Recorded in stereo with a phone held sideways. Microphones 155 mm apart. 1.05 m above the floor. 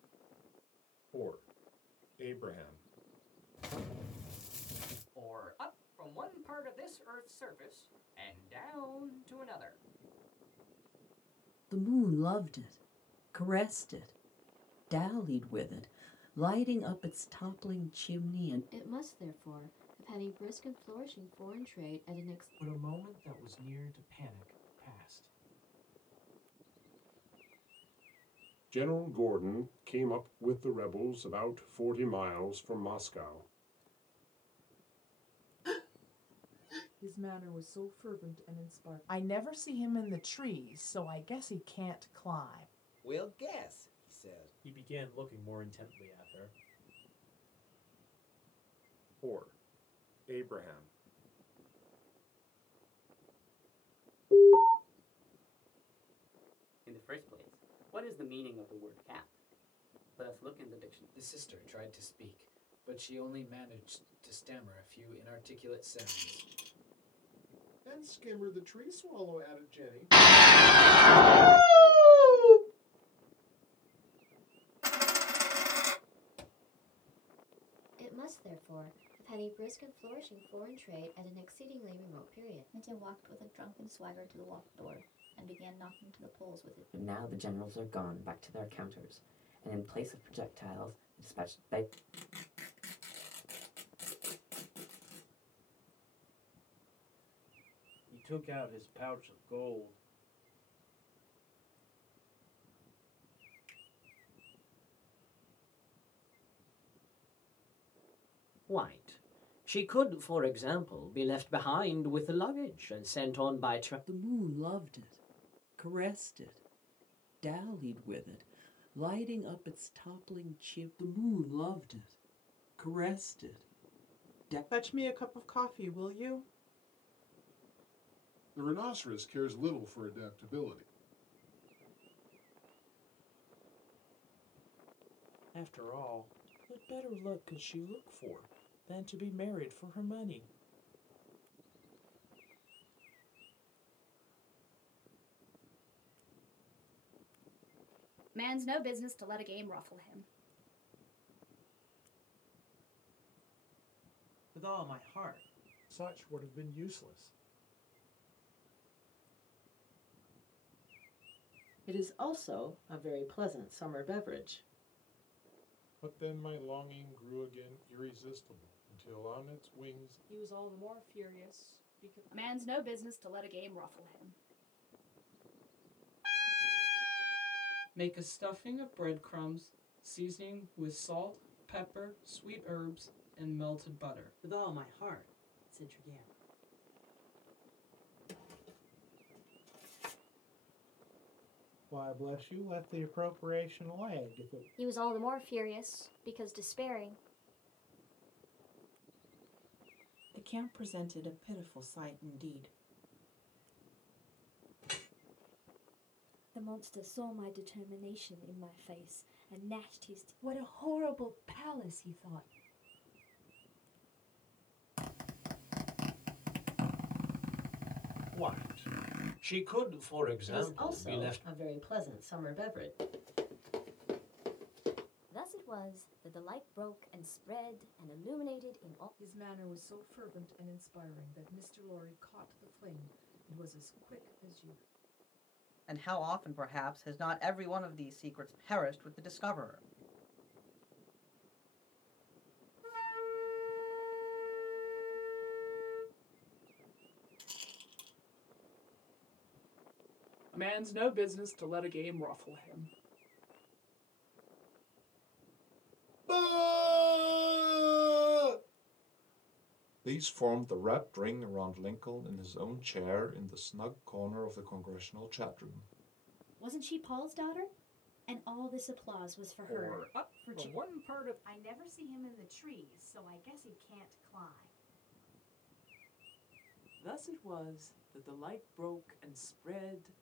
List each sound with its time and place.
1.1 s a man speaking: 60° left (ahead or behind), 0.7 m
3.6 s an explosion: 5° right (ahead or behind), 0.7 m
5.2 s a man speaking: centre (ahead or behind), 1.2 m
11.7 s a woman speaking: 20° left (ahead or behind), 0.7 m
18.7 s a woman speaking: 10° left (ahead or behind), 1.0 m
22.6 s a man speaking: 85° right, 1.9 m
28.7 s a man speaking: 40° right (ahead or behind), 0.9 m
35.6 s a gasp: centre (ahead or behind), 0.5 m
37.0 s a woman speaking: 20° right (ahead or behind), 0.7 m
39.1 s a woman speaking: 25° left (ahead or behind), 0.6 m
43.0 s a man speaking: 35° left (ahead or behind), 0.6 m
44.6 s a man speaking: 60° left (ahead or behind), 0.6 m
49.2 s a man speaking: 15° right (ahead or behind), 0.5 m
54.3 s an alarm: 40° right (ahead or behind), 1.4 m
56.9 s a man speaking: 10° right (ahead or behind), 1.2 m
61.1 s a man speaking: 65° right (ahead or behind), 1.6 m
66.0 s a rattle: 85° right, 1.2 m
67.8 s a man speaking: 50° right (ahead or behind), 1.4 m
70.1 s a scream: 30° right (ahead or behind), 0.8 m
74.8 s a dropped coin: 20° right (ahead or behind), 0.6 m
76.4 s a thud: 55° right (ahead or behind), 1.5 m
78.0 s a woman speaking: 55° right (ahead or behind), 1.4 m
82.7 s a woman speaking: 45° right (ahead or behind), 1.2 m
86.9 s a man speaking: 60° right (ahead or behind), 1.2 m
91.9 s tearing paper: 15° left (ahead or behind), 0.8 m
98.1 s a man speaking: 65° right (ahead or behind), 1.1 m
103.7 s a finger snap: 55° right (ahead or behind), 1.2 m
108.7 s a man speaking: 15° left (ahead or behind), 0.6 m
114.1 s a woman speaking: 60° right (ahead or behind), 0.5 m
121.0 s a woman speaking: 35° left (ahead or behind), 0.7 m
124.7 s a woman speaking: 35° left (ahead or behind), 0.6 m
128.6 s a man speaking: 45° right (ahead or behind), 1.3 m
135.5 s a woman speaking: 45° left (ahead or behind), 0.5 m
148.3 s a woman speaking: 70° right (ahead or behind), 0.6 m
154.6 s a woman speaking: 70° right (ahead or behind), 0.8 m
155.9 s a man speaking: 20° left (ahead or behind), 0.5 m
161.9 s a woman speaking: 10° right (ahead or behind), 0.8 m
166.0 s a man speaking: 40° left (ahead or behind), 0.6 m
170.3 s a woman speaking: 55° right (ahead or behind), 1.4 m
172.3 s a woman speaking: 55° right (ahead or behind), 0.8 m
176.2 s a trumpet: 45° right (ahead or behind), 1.4 m
177.9 s a woman speaking: 80° right, 1.6 m
184.4 s a woman speaking: 80° right, 1.7 m
188.3 s a drawer: 45° right (ahead or behind), 1.0 m
191.9 s a man speaking: 40° right (ahead or behind), 0.6 m
194.8 s a woman speaking: 10° right (ahead or behind), 0.9 m
200.3 s a woman speaking: 40° right (ahead or behind), 0.8 m
204.8 s dripping: 55° right (ahead or behind), 1.4 m
206.6 s a woman speaking: 45° right (ahead or behind), 0.7 m
210.4 s a woman speaking: 85° right, 1.8 m
215.0 s a zipper: 65° right (ahead or behind), 0.5 m
218.3 s a man speaking: 75° right (ahead or behind), 1.8 m
220.5 s a woman speaking: 75° right (ahead or behind), 1.9 m
223.0 s running footsteps: 30° left (ahead or behind), 1.1 m; by 225.1 s 35° right (ahead or behind), 1.4 m
225.3 s a woman speaking: 25° left (ahead or behind), 0.5 m
229.2 s a woman speaking: 75° right (ahead or behind), 1.7 m
235.9 s a man speaking: 5° left (ahead or behind), 0.6 m
242.8 s a flute: 35° right (ahead or behind), 0.8 m
247.4 s a rattle: 35° right (ahead or behind), 0.6 m
250.5 s a woman speaking: 80° right, 1.1 m
256.3 s a scream: 40° right (ahead or behind), 1.5 m
260.1 s a man speaking: 40° right (ahead or behind), 0.8 m
266.6 s a woman speaking: 50° right (ahead or behind), 0.9 m
269.7 s a man speaking: 70° right (ahead or behind), 0.7 m
271.4 s a woman speaking: 80° right, 1.9 m
277.0 s a woman speaking: centre (ahead or behind), 0.8 m